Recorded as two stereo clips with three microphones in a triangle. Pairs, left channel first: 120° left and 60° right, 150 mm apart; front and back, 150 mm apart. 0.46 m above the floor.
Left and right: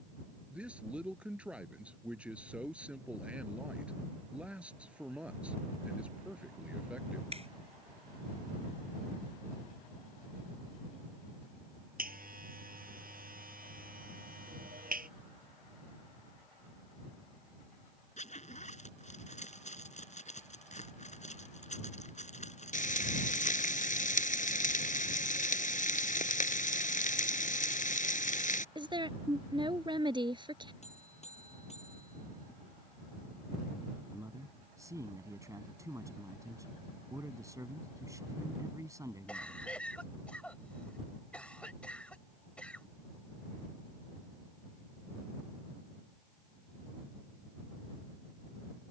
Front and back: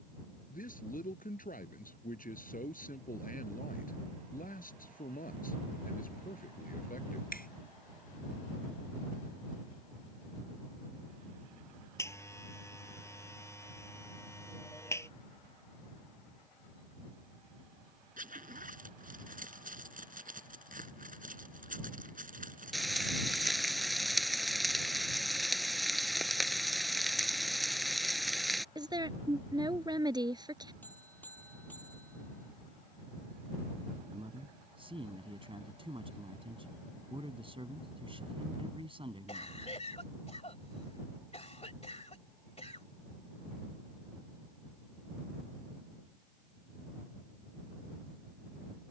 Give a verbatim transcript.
This little contrivance, which is so simple and light, lasts for months and is perfectly effective. Is there no remedy for... The mother, seeing that he attracted too much of my attention, ordered the servant to shut him every Sunday morning.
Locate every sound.
0.5 s a man speaking: 25° left
7.3 s a finger snap: 10° right
12.0 s a buzzer: 70° right
18.2 s a zipper: 155° left
22.7 s frying: 90° left
28.8 s a woman speaking: 120° right
30.8 s a buzzer: 80° left
34.1 s a man speaking: 125° right
39.3 s a cough: 40° left